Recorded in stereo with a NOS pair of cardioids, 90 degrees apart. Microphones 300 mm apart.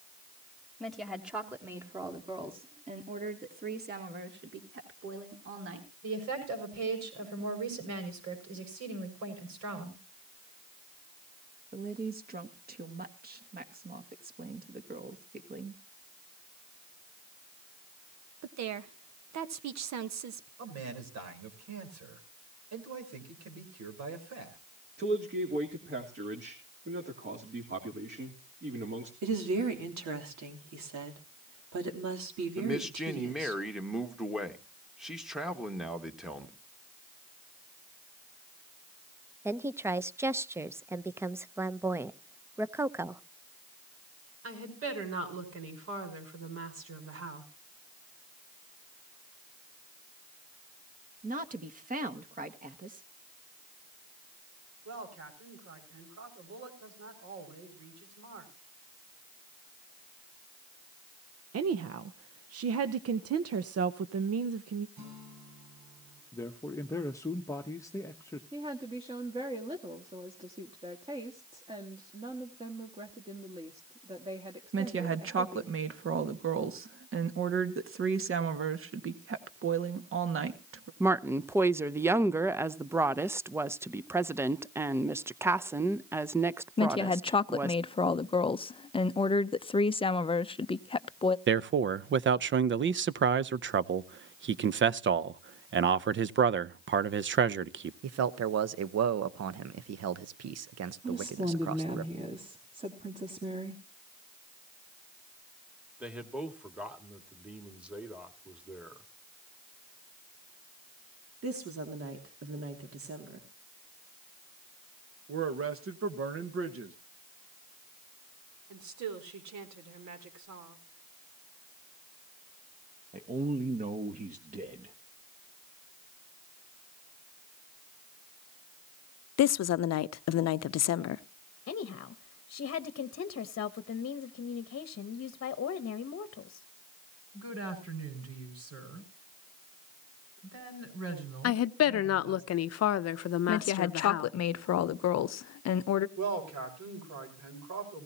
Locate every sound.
0.8 s a woman speaking: straight ahead, 2.5 m; by 5.9 s 50° right, 3.5 m
6.0 s a woman speaking: 65° right, 6.5 m
11.7 s a woman speaking: 30° right, 2 m
18.4 s a woman speaking: 65° right, 1.3 m
20.6 s a man speaking: 65° right, 4 m
25.0 s a man speaking: 35° right, 3 m
29.2 s a woman speaking: 70° right, 3.5 m
32.6 s a man speaking: straight ahead, 1.7 m
39.5 s a woman speaking: 10° right, 0.8 m
44.4 s a woman speaking: 50° right, 5.5 m
51.2 s a woman speaking: 30° right, 1.8 m
54.9 s a man speaking: 55° right, 5.5 m
61.5 s a woman speaking: 55° right, 1.0 m
65.0 s a guitar: 70° right, 7.5 m
66.3 s a man speaking: 10° left, 1.0 m
68.5 s a woman speaking: 20° right, 2.0 m
74.7 s a woman speaking: 45° right, 1.7 m
81.0 s a woman speaking: 10° right, 0.6 m
86.8 s a woman speaking: 20° left, 0.6 m
91.5 s a man speaking: 40° right, 0.7 m
98.0 s a man speaking: 55° right, 1.0 m
101.0 s a woman speaking: 25° right, 3 m
106.0 s a man speaking: 5° right, 2.5 m
111.4 s a woman speaking: 50° right, 2.5 m
115.3 s a man speaking: 45° right, 1.4 m
118.7 s a woman speaking: 65° right, 3.5 m
123.1 s a man speaking: 25° right, 1.1 m
129.4 s a woman speaking: 60° left, 0.7 m
131.7 s a woman speaking: 45° left, 1.0 m
137.3 s a woman speaking: 55° right, 6 m
141.4 s a woman speaking: 55° left, 0.6 m
143.5 s a woman speaking: 60° left, 0.8 m
146.2 s a man speaking: 70° right, 7 m